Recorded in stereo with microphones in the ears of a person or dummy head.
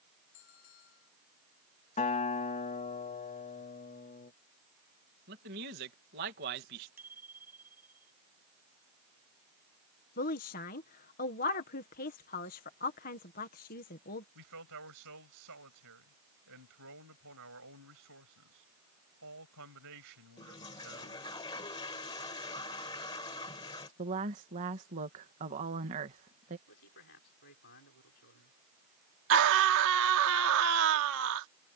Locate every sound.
0.3 s a bell: 60° left (ahead or behind)
2.0 s a guitar: 35° left (ahead or behind)
5.3 s a man speaking: 50° right (ahead or behind)
7.0 s a bicycle bell: 10° right (ahead or behind)
10.2 s a woman speaking: 40° left (ahead or behind)
14.3 s a man speaking: 75° right (ahead or behind)
20.4 s a toilet flushing: 20° left (ahead or behind)
24.0 s a woman speaking: 45° right (ahead or behind)
26.7 s a man speaking: 60° left (ahead or behind)
29.3 s a scream: 75° right (ahead or behind)